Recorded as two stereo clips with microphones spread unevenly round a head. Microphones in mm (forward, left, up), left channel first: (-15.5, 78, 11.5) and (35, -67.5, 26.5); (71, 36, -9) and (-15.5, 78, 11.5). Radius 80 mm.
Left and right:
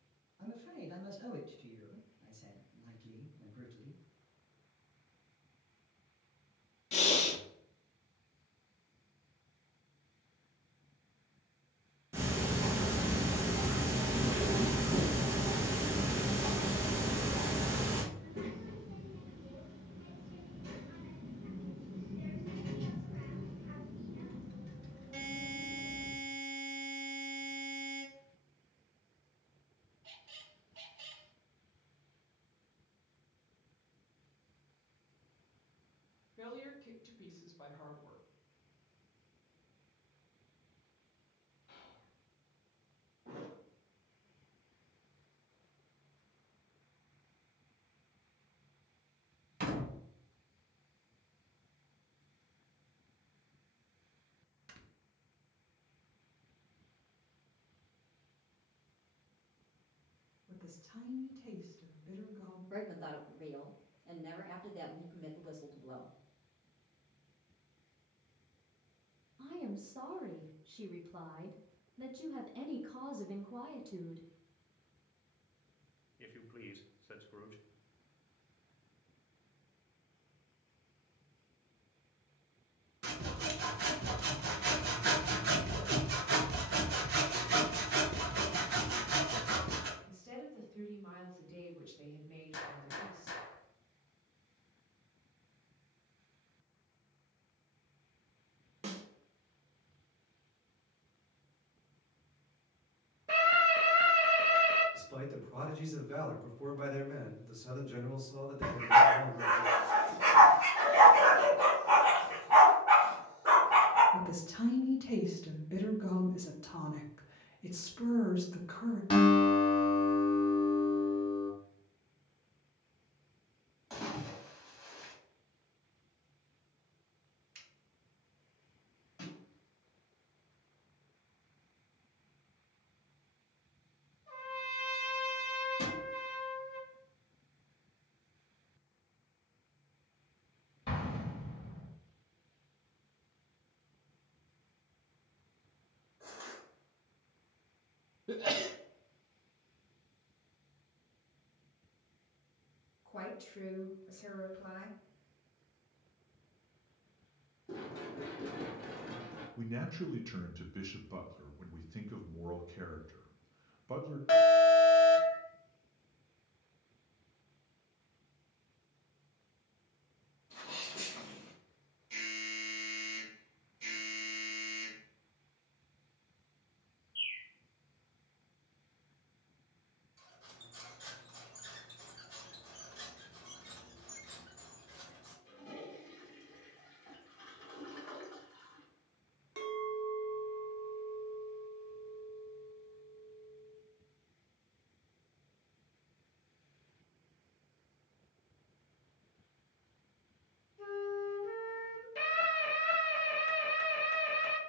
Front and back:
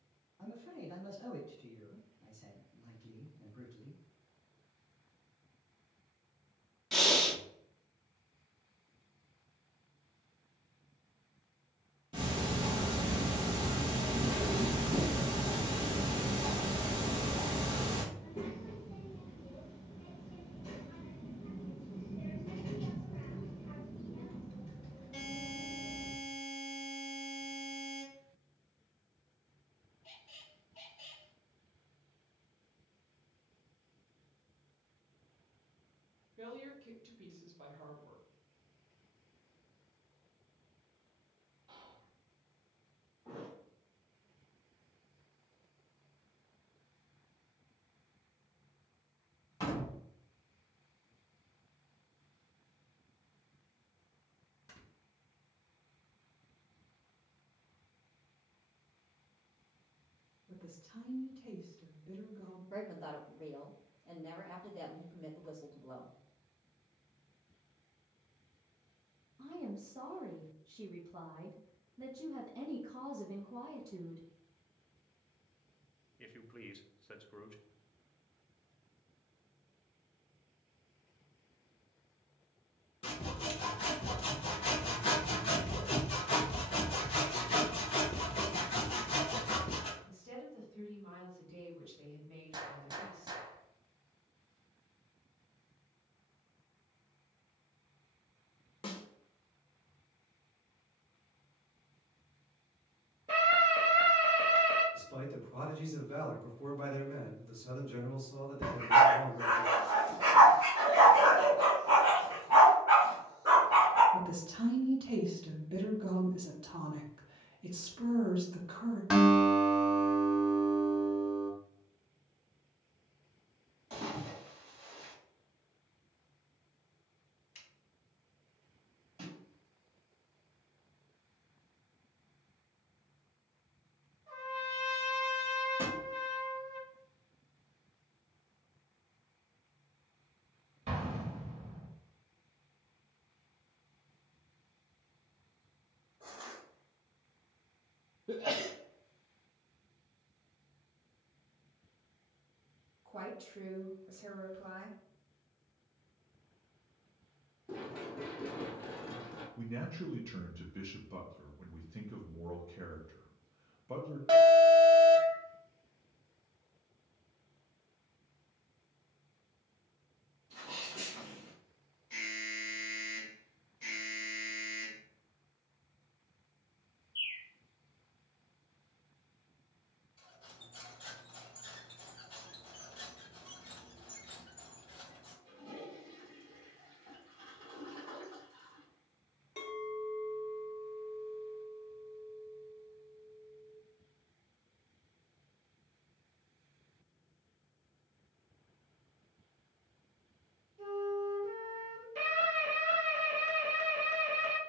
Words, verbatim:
I'm afraid I must owe it to you, I said, lightly and brutally. Failure kicked to pieces by hard work. With this tiny taste of bitter gall. Bregman thought it real, and never after that would he permit the whistle to blow. I am sorry, she replied, that you have any cause of inquietude. If you please, said Scrooge. Instead of the thirty miles a day which they had made from the east, despite the prodigies of valor performed by their men, the Southern generals saw that they had no longer With this tiny taste of bitter gum as a tonic, it spurs the courage. Quite true, was her reply. We naturally turn to Bishop Butler when we think of moral character. Butler...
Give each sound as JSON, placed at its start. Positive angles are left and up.
{"t": 0.4, "sound": "a man speaking", "azimuth_deg": -130, "distance_m": 1.8}
{"t": 6.9, "sound": "breathing", "azimuth_deg": 75, "distance_m": 0.6}
{"t": 12.1, "sound": "ticking", "azimuth_deg": -145, "distance_m": 0.6}
{"t": 18.1, "sound": "a child speaking", "azimuth_deg": -90, "distance_m": 0.9}
{"t": 25.1, "sound": "a buzzer", "azimuth_deg": -110, "distance_m": 1.3}
{"t": 30.0, "sound": "a squeak", "azimuth_deg": -60, "distance_m": 0.5}
{"t": 36.4, "sound": "a woman speaking", "azimuth_deg": 170, "distance_m": 0.8}
{"t": 41.7, "sound": "whispering", "azimuth_deg": 105, "distance_m": 0.6}
{"t": 43.2, "sound": "a thud", "azimuth_deg": -115, "distance_m": 1.1}
{"t": 49.6, "sound": "a door slam", "azimuth_deg": -100, "distance_m": 0.7}
{"t": 54.7, "sound": "snoring", "azimuth_deg": -75, "distance_m": 0.6}
{"t": 60.5, "sound": "a woman speaking", "azimuth_deg": -145, "distance_m": 1.4}
{"t": 62.7, "sound": "a woman speaking", "azimuth_deg": -160, "distance_m": 1.2}
{"t": 69.4, "sound": "a woman speaking", "azimuth_deg": -135, "distance_m": 0.6}
{"t": 76.2, "sound": "a man speaking", "azimuth_deg": 40, "distance_m": 0.6}
{"t": 83.0, "sound": "sawing", "azimuth_deg": -55, "distance_m": 0.7}
{"t": 90.0, "sound": "a woman speaking", "azimuth_deg": -170, "distance_m": 1.7}
{"t": 92.5, "sound": "a gunshot", "azimuth_deg": 110, "distance_m": 0.8}
{"t": 98.8, "sound": "a snare drum", "azimuth_deg": -25, "distance_m": 0.6}
{"t": 103.3, "sound": "a scream", "azimuth_deg": -140, "distance_m": 1.1}
{"t": 104.9, "sound": "a man speaking", "azimuth_deg": -160, "distance_m": 1.6}
{"t": 108.6, "sound": "a dog barking", "azimuth_deg": -145, "distance_m": 1.5}
{"t": 114.1, "sound": "a woman speaking", "azimuth_deg": 170, "distance_m": 0.7}
{"t": 119.1, "sound": "a guitar", "azimuth_deg": 65, "distance_m": 0.9}
{"t": 123.9, "sound": "a splash", "azimuth_deg": -160, "distance_m": 1.8}
{"t": 127.5, "sound": "a finger snap", "azimuth_deg": -40, "distance_m": 0.9}
{"t": 129.2, "sound": "a snare drum", "azimuth_deg": 180, "distance_m": 1.8}
{"t": 134.3, "sound": "a trumpet", "azimuth_deg": 165, "distance_m": 2.0}
{"t": 135.8, "sound": "a drawer", "azimuth_deg": 95, "distance_m": 0.7}
{"t": 140.9, "sound": "an explosion", "azimuth_deg": 165, "distance_m": 1.4}
{"t": 146.2, "sound": "crushing", "azimuth_deg": -150, "distance_m": 1.8}
{"t": 148.3, "sound": "a sneeze", "azimuth_deg": -135, "distance_m": 0.5}
{"t": 153.1, "sound": "a woman speaking", "azimuth_deg": 140, "distance_m": 1.0}
{"t": 157.7, "sound": "running footsteps", "azimuth_deg": 155, "distance_m": 1.1}
{"t": 159.6, "sound": "a man speaking", "azimuth_deg": -135, "distance_m": 0.5}
{"t": 164.3, "sound": "an alarm", "azimuth_deg": 120, "distance_m": 0.8}
{"t": 170.5, "sound": "a sneeze", "azimuth_deg": -175, "distance_m": 1.4}
{"t": 172.1, "sound": "an alarm", "azimuth_deg": -65, "distance_m": 1.3}
{"t": 177.2, "sound": "a bird", "azimuth_deg": 35, "distance_m": 0.8}
{"t": 180.2, "sound": "cutlery clinking", "azimuth_deg": -145, "distance_m": 1.7}
{"t": 185.4, "sound": "a toilet flushing", "azimuth_deg": -175, "distance_m": 1.6}
{"t": 189.6, "sound": "a clink", "azimuth_deg": -65, "distance_m": 0.8}
{"t": 200.8, "sound": "a flute", "azimuth_deg": 160, "distance_m": 1.7}
{"t": 202.2, "sound": "a scream", "azimuth_deg": 165, "distance_m": 1.4}